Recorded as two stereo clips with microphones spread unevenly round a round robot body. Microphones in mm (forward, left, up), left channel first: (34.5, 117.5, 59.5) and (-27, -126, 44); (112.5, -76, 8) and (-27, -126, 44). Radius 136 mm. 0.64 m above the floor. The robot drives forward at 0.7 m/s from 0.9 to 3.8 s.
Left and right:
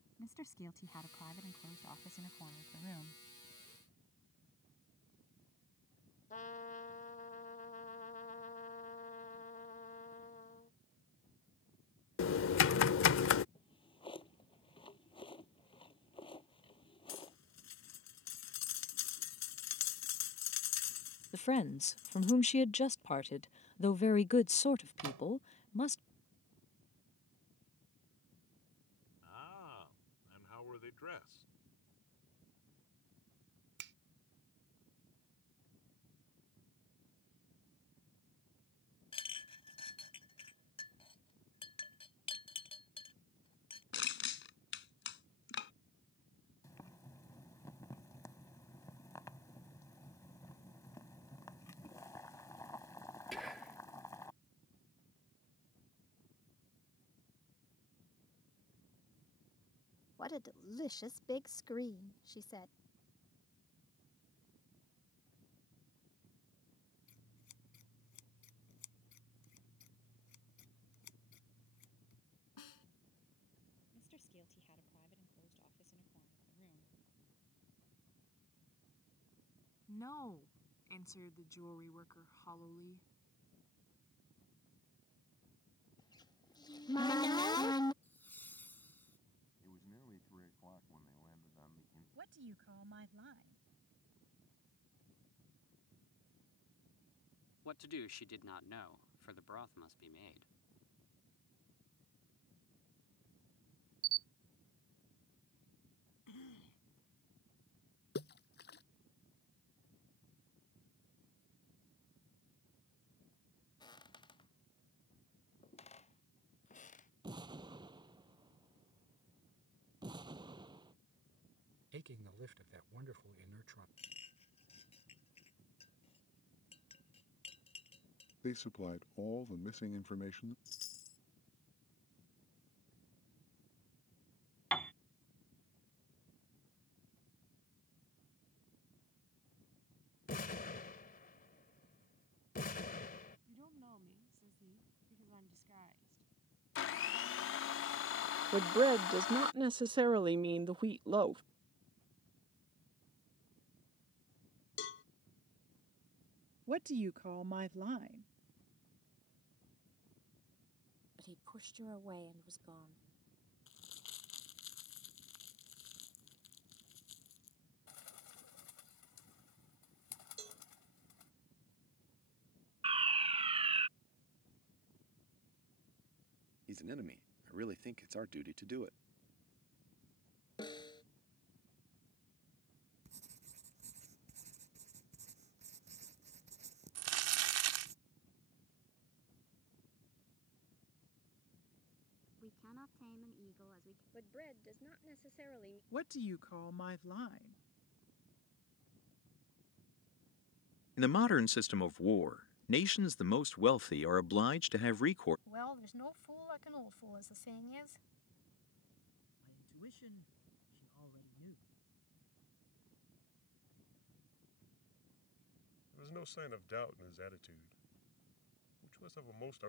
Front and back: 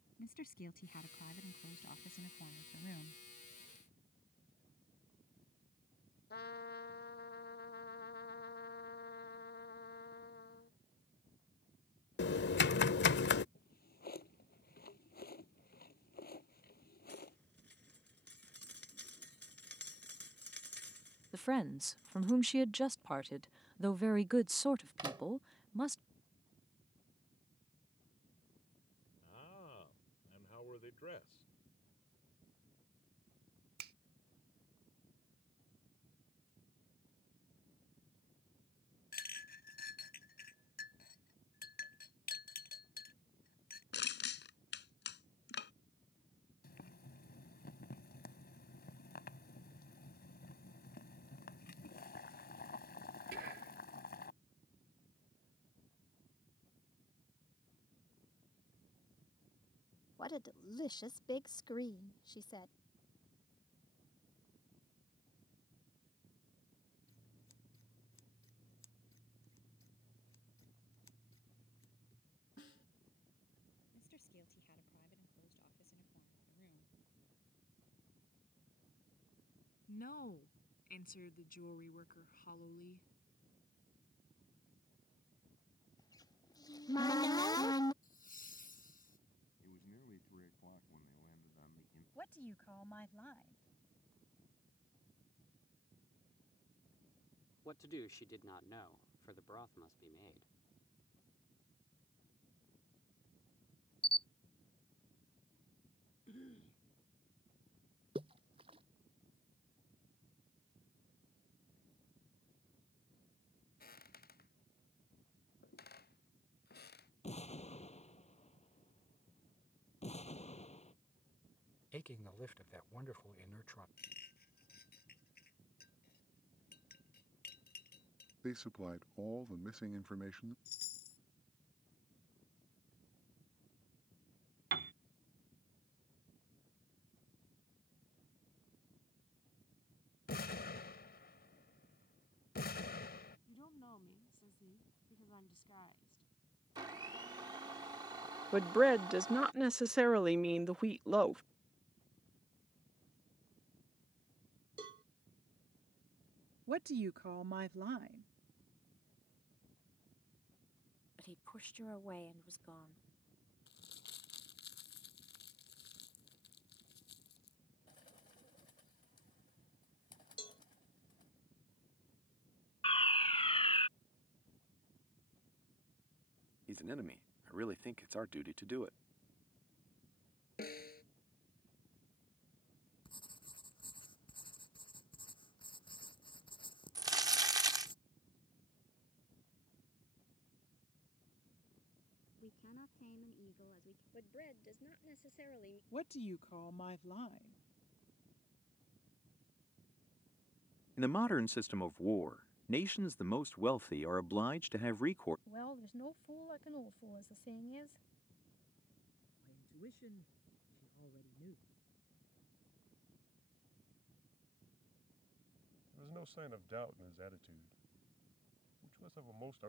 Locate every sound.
0.2 s a woman speaking: 5° right
6.3 s a trumpet: 15° left
12.2 s typing on a keyboard: 35° left
13.6 s a drawer: 5° left
17.1 s cutlery clinking: 105° left
21.3 s a woman speaking: 70° left
25.0 s a microwave: 95° right
29.2 s a man speaking: 70° left
33.8 s a finger snap: 150° right
39.1 s a clink: 5° left
43.9 s crushing: 30° left
46.6 s boiling: straight ahead
53.3 s whispering: 170° left
60.2 s a woman speaking: straight ahead
67.1 s scissors: 95° left
72.6 s a snare drum: 75° left
73.9 s a woman speaking: 10° left
79.9 s a woman speaking: 5° right
86.0 s a cupboard door: 5° left
88.0 s laughter: 5° right
89.6 s a man speaking: straight ahead
92.2 s a woman speaking: 60° right
97.7 s a man speaking: 85° left
104.0 s a camera shutter: 40° right
106.3 s a cough: 85° left
108.2 s a splash: 130° left
113.8 s footsteps: straight ahead; by 117.1 s 15° left
117.2 s an explosion: 30° right
121.9 s a man speaking: 60° right
124.0 s a clink: 10° left
128.4 s a man speaking: 80° left
130.7 s a chime: 35° left
134.7 s a piano: 160° left
140.3 s an explosion: 15° left
143.5 s a woman speaking: 35° right
146.8 s a blender: 120° left
148.5 s a woman speaking: 55° right
154.8 s a cowbell: 125° left
156.7 s a woman speaking: 155° right
161.2 s a woman speaking: 40° right
163.7 s crumpling: 35° left
167.9 s a bird: 85° left
170.4 s a cowbell: 35° right
172.8 s a fire alarm: 35° right
176.7 s a man speaking: 70° right
180.6 s a snare drum: straight ahead
183.1 s writing: 40° right
186.9 s crumpling: 90° right
192.4 s a woman speaking: 15° right
194.1 s a woman speaking: 10° right
195.9 s a woman speaking: 45° left
201.0 s a man speaking: 75° left
205.5 s a woman speaking: 85° left
209.4 s a man speaking: 65° left
215.9 s a man speaking: 130° left